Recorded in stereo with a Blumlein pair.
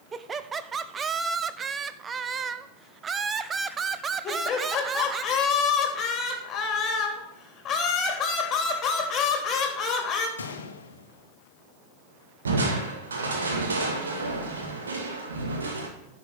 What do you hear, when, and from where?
0.1 s laughter: 20° right, 0.8 m
4.2 s laughter: 25° left, 3 m
10.4 s a gunshot: 70° left, 1.1 m
12.4 s crushing: 70° right, 2 m